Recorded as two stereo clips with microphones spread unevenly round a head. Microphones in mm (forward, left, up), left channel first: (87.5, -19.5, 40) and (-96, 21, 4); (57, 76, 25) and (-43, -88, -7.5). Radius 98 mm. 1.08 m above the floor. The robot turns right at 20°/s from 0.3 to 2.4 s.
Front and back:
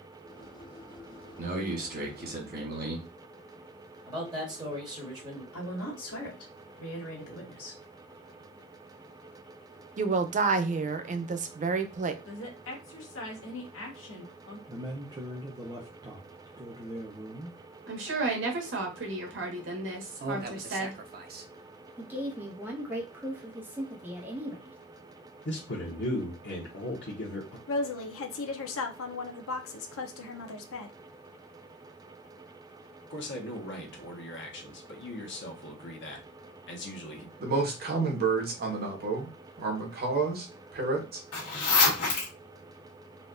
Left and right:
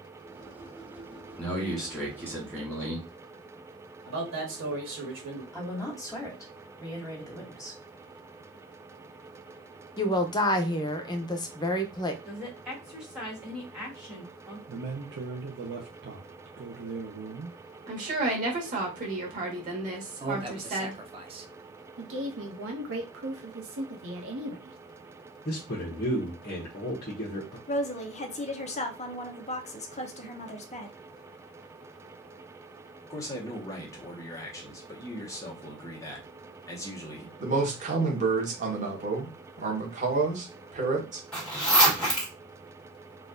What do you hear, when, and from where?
1.4 s a man speaking: 145° left, 1.4 m; by 3.1 s 165° left, 1.4 m
4.1 s a man speaking: 125° right, 1.7 m
5.5 s a woman speaking: 20° right, 1.8 m
10.0 s a woman speaking: 130° left, 0.5 m
12.2 s a woman speaking: 35° right, 1.4 m
14.7 s a man speaking: 130° right, 0.6 m
17.9 s a woman speaking: 175° right, 1.5 m
20.2 s a man speaking: 175° right, 0.6 m
22.0 s a woman speaking: 115° right, 1.0 m
25.4 s a man speaking: 15° left, 0.9 m
27.7 s a woman speaking: straight ahead, 0.7 m
33.1 s a man speaking: 20° right, 1.1 m
37.4 s a man speaking: 165° right, 1.2 m
41.3 s a zipper: 25° right, 1.7 m